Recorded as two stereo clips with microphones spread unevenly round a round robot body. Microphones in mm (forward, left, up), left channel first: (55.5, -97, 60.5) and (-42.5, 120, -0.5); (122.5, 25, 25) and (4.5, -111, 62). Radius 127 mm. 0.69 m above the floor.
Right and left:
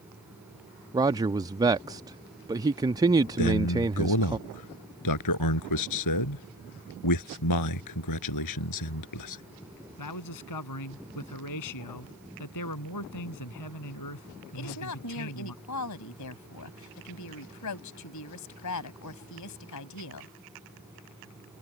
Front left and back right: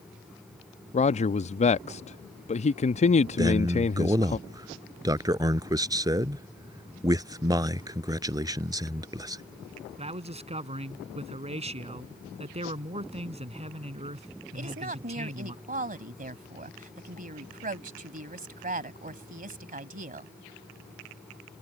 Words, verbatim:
Roger was vexed, but he continued to then maintain his... Go along, Doctor Arnquist said, with my congratulations and blessing. I was discovering with Horatio that there were more things in heaven and earth. It is not mere inequality, therefore, that can be a reproach to the aristocratic or theistic ideal.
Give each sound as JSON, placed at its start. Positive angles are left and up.
{"t": 0.9, "sound": "a man speaking", "azimuth_deg": 60}
{"t": 3.4, "sound": "a man speaking", "azimuth_deg": -60}
{"t": 10.0, "sound": "a man speaking", "azimuth_deg": -75}
{"t": 14.6, "sound": "a woman speaking", "azimuth_deg": -90}